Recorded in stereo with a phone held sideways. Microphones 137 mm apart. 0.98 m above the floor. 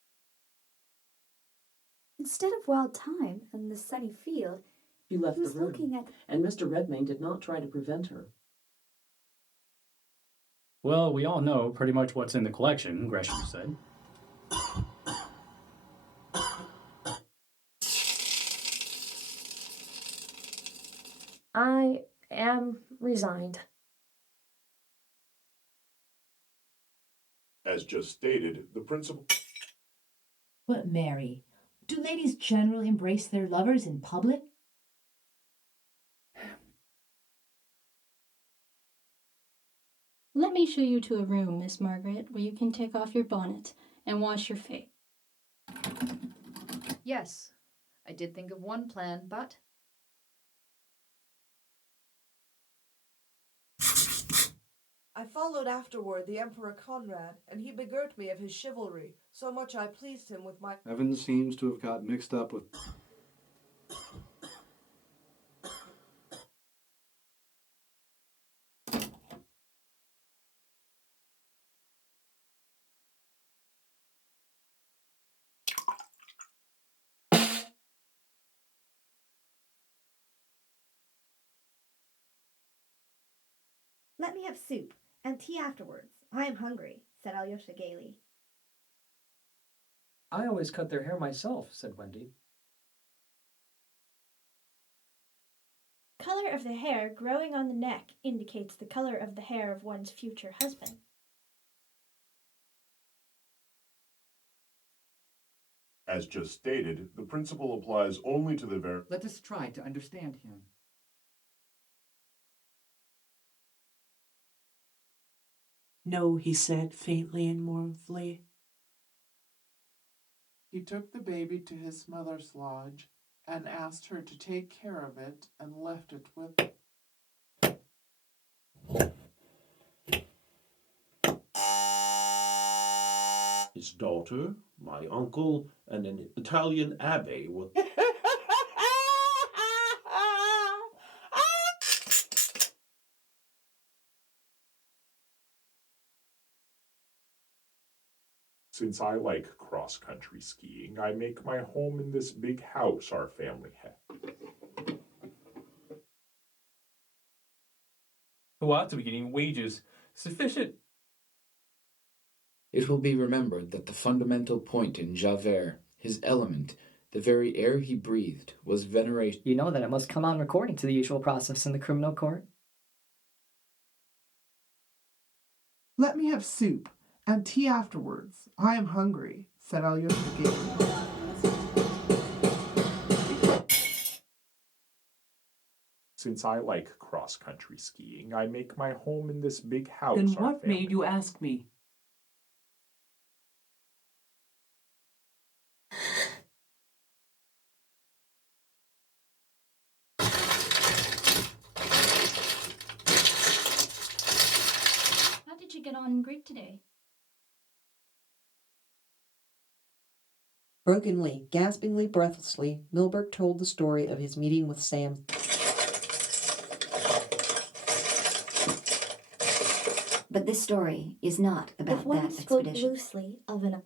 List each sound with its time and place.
2.2 s a woman speaking: 25° right (ahead or behind), 0.7 m; by 6.1 s 20° right (ahead or behind), 2.5 m
5.1 s a woman speaking: 40° right (ahead or behind), 1.5 m
10.8 s a man speaking: 30° right (ahead or behind), 0.5 m
13.3 s a cough: 30° right (ahead or behind), 2.5 m
17.8 s frying: 40° right (ahead or behind), 0.8 m
21.5 s a woman speaking: 20° right (ahead or behind), 0.5 m
27.6 s a man speaking: 40° right (ahead or behind), 1.7 m
29.3 s breaking glass: 5° right (ahead or behind), 1.9 m
30.7 s a woman speaking: 50° left (ahead or behind), 1.0 m
36.3 s whispering: 30° right (ahead or behind), 1.9 m
40.4 s a woman speaking: 40° right (ahead or behind), 1.2 m
45.7 s typing on a keyboard: 35° right (ahead or behind), 1.0 m
47.0 s a woman speaking: 5° right (ahead or behind), 0.9 m
53.8 s writing: 20° right (ahead or behind), 2.5 m
55.1 s a woman speaking: 40° right (ahead or behind), 1.0 m
60.9 s a man speaking: 10° right (ahead or behind), 0.9 m
62.7 s a cough: 20° right (ahead or behind), 1.4 m
68.9 s tearing paper: 55° right (ahead or behind), 0.8 m
75.7 s a splash: 60° left (ahead or behind), 0.5 m
77.3 s a snare drum: 10° right (ahead or behind), 0.5 m
84.2 s a woman speaking: 55° right (ahead or behind), 0.6 m
90.3 s a man speaking: 10° left (ahead or behind), 1.3 m
96.2 s a woman speaking: 45° right (ahead or behind), 0.7 m
100.6 s scissors: centre (ahead or behind), 1.0 m
106.1 s a man speaking: 20° right (ahead or behind), 2.5 m
109.1 s a man speaking: centre (ahead or behind), 1.9 m
116.0 s a woman speaking: 50° right (ahead or behind), 1.8 m
120.7 s a woman speaking: 30° right (ahead or behind), 1.7 m
126.6 s a clap: 35° right (ahead or behind), 0.7 m
131.5 s a buzzer: 55° left (ahead or behind), 0.5 m
133.8 s a man speaking: 45° right (ahead or behind), 0.6 m
137.8 s laughter: 50° right (ahead or behind), 1.3 m
141.8 s a camera shutter: 5° left (ahead or behind), 1.2 m
148.7 s a man speaking: 20° right (ahead or behind), 1.9 m
154.1 s running footsteps: 30° right (ahead or behind), 1.9 m; by 156.0 s 5° right (ahead or behind), 2.5 m
158.6 s a man speaking: 15° left (ahead or behind), 0.9 m
162.7 s a man speaking: 75° left (ahead or behind), 0.6 m
169.4 s a man speaking: 10° left (ahead or behind), 0.7 m
176.0 s a woman speaking: 35° right (ahead or behind), 1.2 m
180.1 s hammering: 30° right (ahead or behind), 2 m
183.7 s breaking glass: 65° left (ahead or behind), 0.9 m
186.2 s a man speaking: 25° right (ahead or behind), 0.7 m
190.1 s a woman speaking: 10° left (ahead or behind), 1.3 m
195.9 s a gasp: 5° right (ahead or behind), 1.8 m
200.2 s crumpling: 35° right (ahead or behind), 2.5 m
205.5 s a woman speaking: 45° right (ahead or behind), 2.0 m
210.9 s a woman speaking: 35° left (ahead or behind), 0.7 m
215.3 s keys jangling: 65° right (ahead or behind), 1.2 m
220.3 s a woman speaking: 40° right (ahead or behind), 0.9 m
221.9 s a woman speaking: 45° right (ahead or behind), 1.3 m